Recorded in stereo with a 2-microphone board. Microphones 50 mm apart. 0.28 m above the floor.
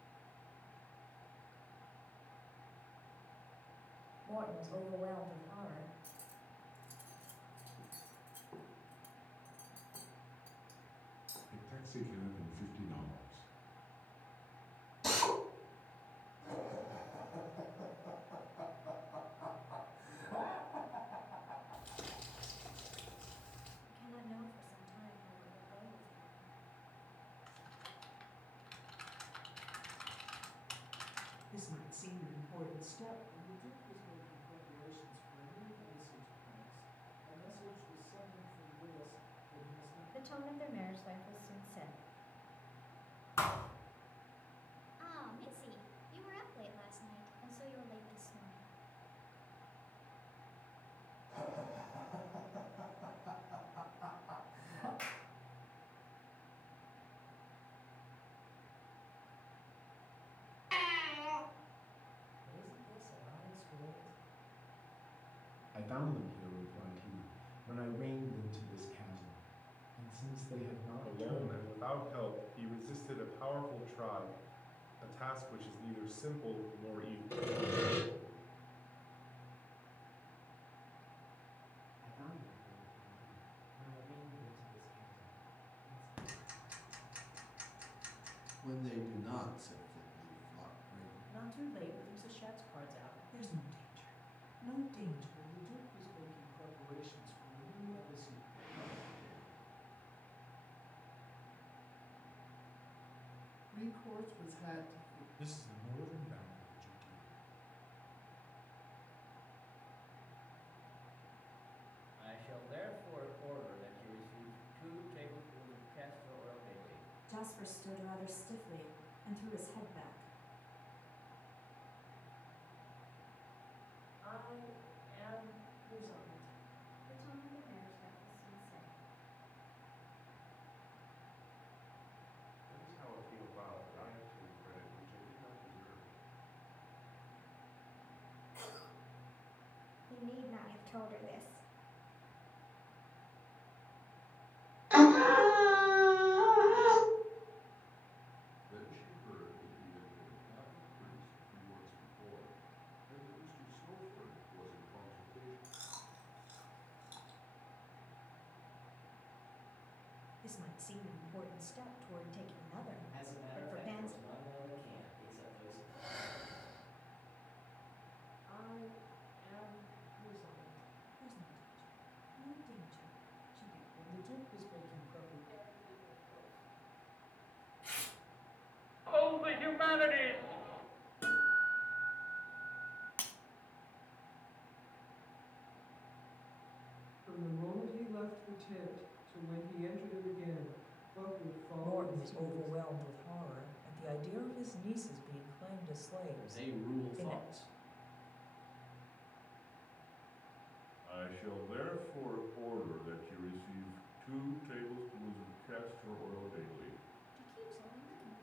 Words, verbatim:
Morton was overwhelmed with horror. A taxi cab and fifty dollars. I cannot know for some time how it will go with him. This might seem an important step, and the Duke was making preparations for a new message place. A message was sending from Willis that he must not... The tone of their marriage life was soon set. Oh, Missy, you were up late last night, and so you were late this morning. I found them here, replied he, when I reined them to this chasm, and since they have not alone and without help, he resisted a powerful tribe, a task which is neither simple nor easy. I found them here, when I reined them to this chasm. When they do not, said Fitly, flock great. Not too late with Mister Shad's cards out. There's no danger. No danger. The Duke was making preparations for a new embassy. Recourse was had to... This is the northern boundary of Judea. I shall therefore order that you receive two tablespoons of castor oil daily. Jasper stood rather stiffly and threw his head back. I am resigned. The tone of the marriage life was soon set. That is how I feel about it. I have to credit which I did not deserve. You need not have told her this. Then she heard that he had been a Catholic priest a few months before, and that Mister Snowford was in consultation. This might seem an important step toward taking another. As a matter of fact, there's one man that can't, except Joseph. I am resigned. There's no danger. No danger. She did. When the Duke was making preparations. Oh, the humanities! From the moment he left the tent to when he entered it again, what would follow? Morton was overwhelmed with horror at the idea of his nieces being claimed as slaves. They rule thoughts. I shall therefore order that you receive two tablespoons of castor oil daily.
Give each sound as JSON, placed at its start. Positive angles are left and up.
{"t": 4.3, "sound": "a woman speaking", "side_deg": -25, "distance_m": 1.1}
{"t": 6.0, "sound": "cutlery clinking", "side_deg": -45, "distance_m": 1.3}
{"t": 11.5, "sound": "a man speaking", "side_deg": 60, "distance_m": 2.0}
{"t": 15.0, "sound": "a drill", "side_deg": 5, "distance_m": 2.5}
{"t": 16.4, "sound": "laughter", "side_deg": 60, "distance_m": 3.0}
{"t": 21.7, "sound": "crumpling", "side_deg": 25, "distance_m": 2.5}
{"t": 23.9, "sound": "a woman speaking", "side_deg": -5, "distance_m": 1.6}
{"t": 27.5, "sound": "typing on a keyboard", "side_deg": 15, "distance_m": 0.8}
{"t": 31.5, "sound": "a woman speaking", "side_deg": 40, "distance_m": 2.5}
{"t": 33.3, "sound": "a man speaking", "side_deg": 45, "distance_m": 3.5}
{"t": 40.1, "sound": "a woman speaking", "side_deg": 30, "distance_m": 1.0}
{"t": 43.4, "sound": "a thud", "side_deg": 75, "distance_m": 1.3}
{"t": 45.0, "sound": "a woman speaking", "side_deg": 20, "distance_m": 0.9}
{"t": 51.3, "sound": "laughter", "side_deg": 15, "distance_m": 1.9}
{"t": 55.0, "sound": "a clap", "side_deg": 25, "distance_m": 1.3}
{"t": 60.7, "sound": "a baby crying", "side_deg": 0, "distance_m": 1.9}
{"t": 62.5, "sound": "a man speaking", "side_deg": -40, "distance_m": 1.1}
{"t": 65.7, "sound": "a man speaking", "side_deg": -25, "distance_m": 1.1}
{"t": 71.0, "sound": "a man speaking", "side_deg": 20, "distance_m": 0.9}
{"t": 77.3, "sound": "sawing", "side_deg": 75, "distance_m": 3.5}
{"t": 82.0, "sound": "a man speaking", "side_deg": -35, "distance_m": 2.5}
{"t": 86.2, "sound": "ticking", "side_deg": -30, "distance_m": 1.0}
{"t": 88.6, "sound": "a man speaking", "side_deg": 0, "distance_m": 2.0}
{"t": 91.3, "sound": "a woman speaking", "side_deg": 20, "distance_m": 1.6}
{"t": 93.3, "sound": "a woman speaking", "side_deg": 30, "distance_m": 2.5}
{"t": 95.3, "sound": "a man speaking", "side_deg": 30, "distance_m": 2.0}
{"t": 98.5, "sound": "a whoosh", "side_deg": 10, "distance_m": 3.0}
{"t": 103.7, "sound": "a woman speaking", "side_deg": 45, "distance_m": 1.8}
{"t": 105.4, "sound": "a man speaking", "side_deg": -10, "distance_m": 1.0}
{"t": 112.2, "sound": "a man speaking", "side_deg": -20, "distance_m": 1.3}
{"t": 117.3, "sound": "a woman speaking", "side_deg": 70, "distance_m": 3.5}
{"t": 124.2, "sound": "a woman speaking", "side_deg": 50, "distance_m": 3.0}
{"t": 127.1, "sound": "a woman speaking", "side_deg": 55, "distance_m": 3.0}
{"t": 132.7, "sound": "a man speaking", "side_deg": 50, "distance_m": 1.9}
{"t": 138.5, "sound": "a cough", "side_deg": 70, "distance_m": 4.0}
{"t": 140.1, "sound": "a woman speaking", "side_deg": 25, "distance_m": 1.0}
{"t": 144.9, "sound": "a scream", "side_deg": -30, "distance_m": 2.0}
{"t": 148.7, "sound": "a man speaking", "side_deg": 30, "distance_m": 3.5}
{"t": 155.6, "sound": "chewing", "side_deg": -35, "distance_m": 2.0}
{"t": 160.4, "sound": "a woman speaking", "side_deg": 15, "distance_m": 1.0}
{"t": 163.1, "sound": "a man speaking", "side_deg": 55, "distance_m": 3.0}
{"t": 165.9, "sound": "breathing", "side_deg": 10, "distance_m": 1.7}
{"t": 168.5, "sound": "a woman speaking", "side_deg": 20, "distance_m": 2.5}
{"t": 171.2, "sound": "a woman speaking", "side_deg": -15, "distance_m": 1.7}
{"t": 174.0, "sound": "a man speaking", "side_deg": 10, "distance_m": 1.2}
{"t": 175.5, "sound": "tearing paper", "side_deg": 40, "distance_m": 3.0}
{"t": 179.1, "sound": "a shout", "side_deg": 15, "distance_m": 1.1}
{"t": 181.2, "sound": "a guitar", "side_deg": 45, "distance_m": 1.4}
{"t": 183.2, "sound": "breaking glass", "side_deg": 40, "distance_m": 0.7}
{"t": 187.3, "sound": "a woman speaking", "side_deg": -20, "distance_m": 3.0}
{"t": 191.8, "sound": "a woman speaking", "side_deg": -5, "distance_m": 0.9}
{"t": 196.4, "sound": "a man speaking", "side_deg": -5, "distance_m": 1.9}
{"t": 201.0, "sound": "a man speaking", "side_deg": 40, "distance_m": 1.4}
{"t": 207.4, "sound": "a man speaking", "side_deg": 5, "distance_m": 1.0}